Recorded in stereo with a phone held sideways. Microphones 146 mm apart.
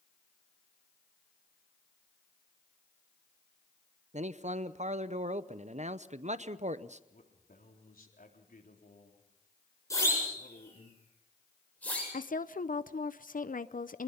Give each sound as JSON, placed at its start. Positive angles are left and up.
{"t": 4.1, "sound": "a man speaking", "side_deg": -55, "distance_m": 0.8}
{"t": 7.1, "sound": "a man speaking", "side_deg": 80, "distance_m": 4.0}
{"t": 9.9, "sound": "a siren", "side_deg": 20, "distance_m": 8.0}
{"t": 12.1, "sound": "a woman speaking", "side_deg": 70, "distance_m": 0.6}